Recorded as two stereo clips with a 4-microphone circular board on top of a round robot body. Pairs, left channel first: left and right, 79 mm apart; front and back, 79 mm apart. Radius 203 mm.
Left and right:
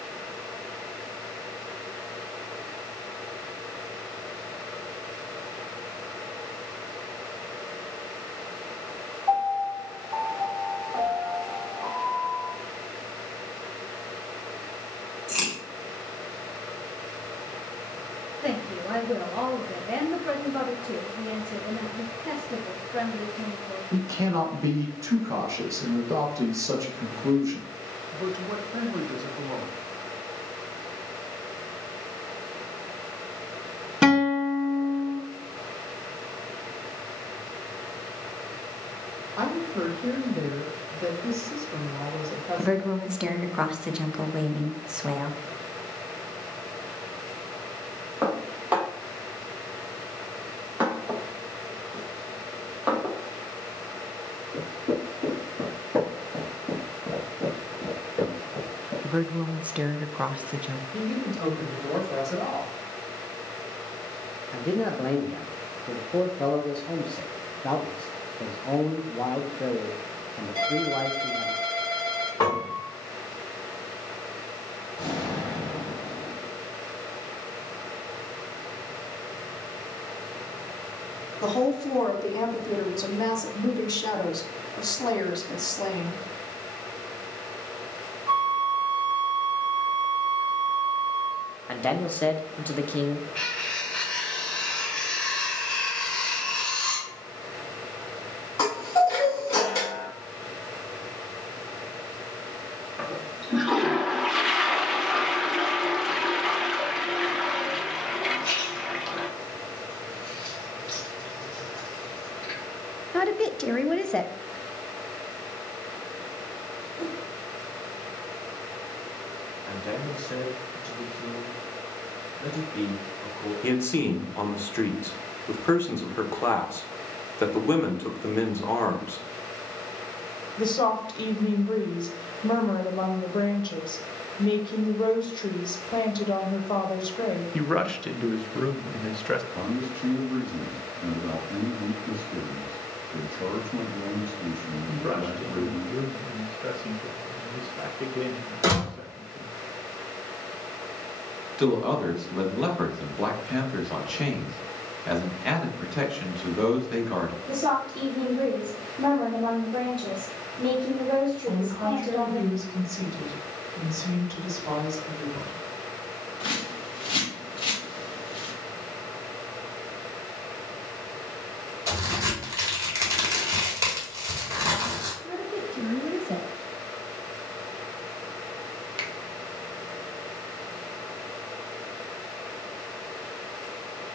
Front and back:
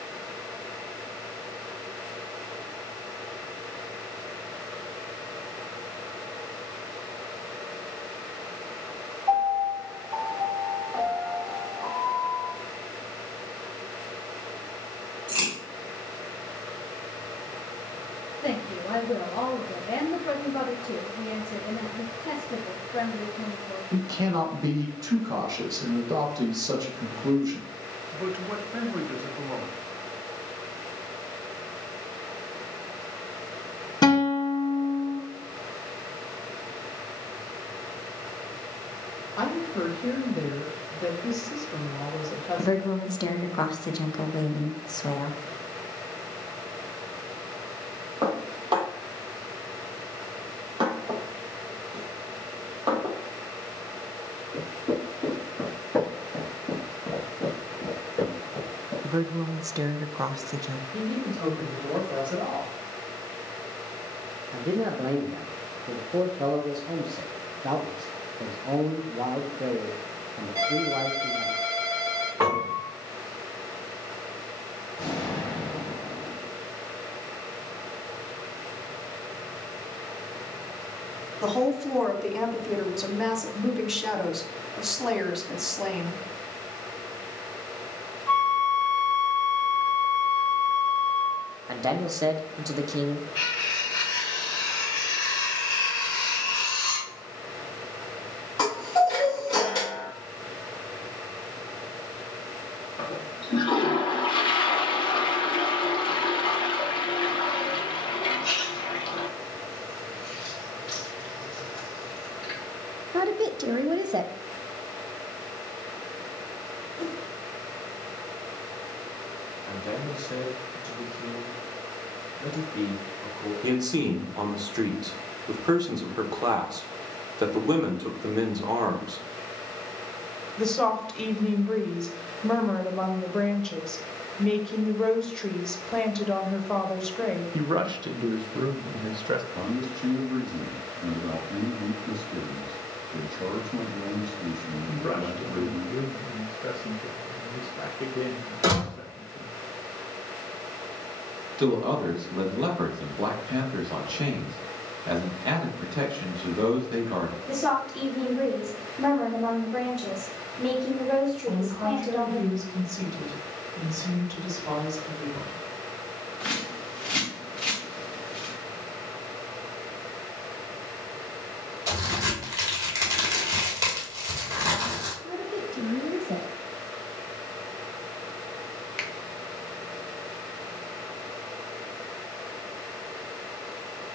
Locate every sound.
9.3 s a piano: 155° right, 1.8 m
15.3 s a crack: straight behind, 2 m
18.4 s a woman speaking: 20° right, 0.8 m
23.9 s a man speaking: 140° right, 0.9 m
28.1 s a man speaking: 115° right, 0.8 m
34.0 s a guitar: 10° right, 1.2 m
39.4 s a woman speaking: 35° right, 1.2 m
42.6 s a woman speaking: 15° right, 0.8 m
48.2 s dishes clattering: 160° right, 0.9 m
54.5 s footsteps: 125° right, 1.2 m; by 58.9 s 35° left, 1.8 m
59.0 s a woman speaking: 160° right, 0.5 m
60.9 s a man speaking: 175° left, 2 m
64.5 s a man speaking: 160° left, 0.6 m
70.5 s a ringtone: 140° right, 1.7 m
72.4 s a piano: 135° left, 0.7 m
75.0 s an explosion: 40° left, 1.3 m
81.4 s a woman speaking: 95° left, 1.1 m
88.3 s a flute: 70° right, 0.5 m
91.7 s a man speaking: 155° left, 0.8 m
93.3 s cutlery clinking: 10° left, 1.4 m
98.6 s a chime: 35° left, 0.6 m
103.0 s a toilet flushing: 5° right, 0.6 m
108.4 s a splash: 30° left, 0.6 m
113.1 s a woman speaking: 170° left, 0.6 m
117.0 s a whoosh: 25° right, 0.8 m
119.7 s a man speaking: 15° left, 1.6 m
123.6 s a man speaking: 150° left, 0.9 m
130.6 s a woman speaking: 80° left, 0.9 m
137.5 s a man speaking: 170° left, 0.6 m
139.5 s a man speaking: 155° right, 1.3 m
144.9 s a man speaking: 10° right, 0.8 m
148.6 s a door slam: 140° right, 1.9 m
151.6 s a man speaking: 175° right, 1.2 m
157.5 s a woman speaking: 100° right, 0.9 m
161.5 s a woman speaking: 145° right, 2 m
166.4 s a bird: 75° left, 0.6 m
171.9 s a crack: 140° right, 1.7 m
175.2 s a woman speaking: 170° right, 2 m
179.0 s a finger snap: 80° right, 0.5 m